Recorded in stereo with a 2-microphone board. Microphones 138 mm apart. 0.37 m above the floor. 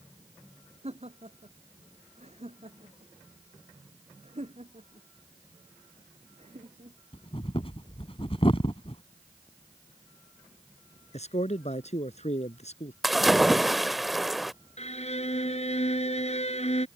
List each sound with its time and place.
0.8 s laughter: 50° right (ahead or behind)
7.1 s breathing: 45° left (ahead or behind)
11.1 s a man speaking: 55° left (ahead or behind)
13.0 s a splash: centre (ahead or behind)
14.8 s a violin: 50° left (ahead or behind)